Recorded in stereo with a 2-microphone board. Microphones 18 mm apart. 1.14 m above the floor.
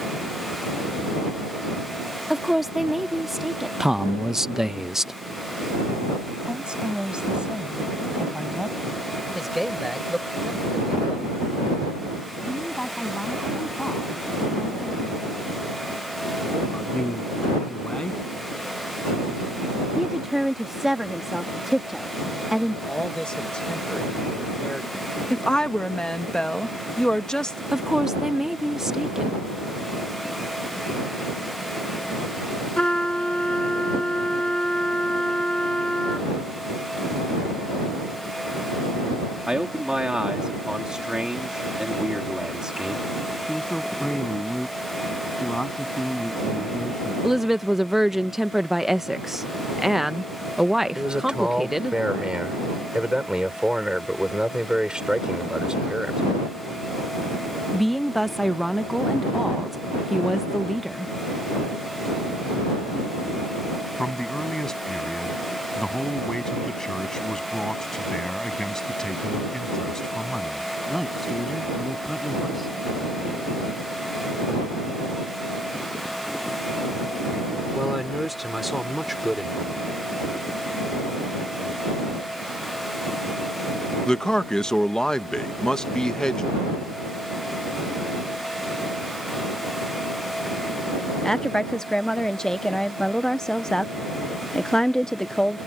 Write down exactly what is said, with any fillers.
Of course, they may be mistaken. Tom was dazed. That's always the same. If I'm not, his game bag looked perfectly good. Meaning that I like and fall. You away? He is determined to sever himself with Tiptoe, and in all this is temporary. If I were a man, Belle, you are just... Of course, they may be mistaken. I opened my eyes upon strange and weird landscape. Elizabeth was a virgin tempered by Essex. Anne, a wife, he was a complicated. Tall, fair man, evidently a foreigner, but with nothing very striking about his appearance. Being thus ironical and bald, he was the leader. From the earliest period, the whole weight of the church was brought to bear against the taking of interest for money. Right, stranger, you will cut your voice. While I nursed him, I saw much good in him. The carcass or live bait must be hedged. After breakfast, Grandmother and Jake and I bundled ourselves up and climbed into the cold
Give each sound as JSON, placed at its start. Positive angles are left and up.
{"t": 2.3, "sound": "a woman speaking", "side_deg": -5}
{"t": 3.8, "sound": "a man speaking", "side_deg": -20}
{"t": 6.5, "sound": "a woman speaking", "side_deg": -50}
{"t": 9.3, "sound": "a man speaking", "side_deg": 0}
{"t": 12.4, "sound": "a woman speaking", "side_deg": 60}
{"t": 16.7, "sound": "a man speaking", "side_deg": 50}
{"t": 20.0, "sound": "a woman speaking", "side_deg": -25}
{"t": 22.9, "sound": "a man speaking", "side_deg": 60}
{"t": 25.3, "sound": "a woman speaking", "side_deg": 50}
{"t": 27.7, "sound": "a woman speaking", "side_deg": -35}
{"t": 32.8, "sound": "a trumpet", "side_deg": 65}
{"t": 39.5, "sound": "a man speaking", "side_deg": -50}
{"t": 43.5, "sound": "a man speaking", "side_deg": 80}
{"t": 47.2, "sound": "a woman speaking", "side_deg": -10}
{"t": 51.0, "sound": "a man speaking", "side_deg": -55}
{"t": 57.7, "sound": "a woman speaking", "side_deg": 10}
{"t": 64.0, "sound": "a man speaking", "side_deg": 40}
{"t": 70.9, "sound": "a man speaking", "side_deg": 0}
{"t": 77.8, "sound": "a man speaking", "side_deg": -10}
{"t": 84.0, "sound": "a man speaking", "side_deg": 45}
{"t": 91.2, "sound": "a woman speaking", "side_deg": 30}